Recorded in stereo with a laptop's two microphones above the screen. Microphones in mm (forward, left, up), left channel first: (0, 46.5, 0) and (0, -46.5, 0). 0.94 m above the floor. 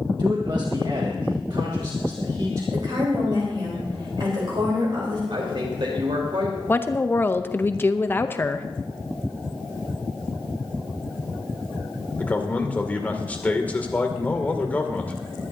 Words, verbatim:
To it must be added the consciousness that heat. The cardinal met him at the corner of the... I think that you are quite... What in the world could we do without her? The government of the United States is like no other government.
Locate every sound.
0.2 s a man speaking: 45° right (ahead or behind), 1.2 m
2.7 s a woman speaking: 55° right (ahead or behind), 4 m
5.3 s a woman speaking: 60° right (ahead or behind), 3.5 m
6.7 s a woman speaking: 25° left (ahead or behind), 0.6 m
12.2 s a man speaking: 15° left (ahead or behind), 2.5 m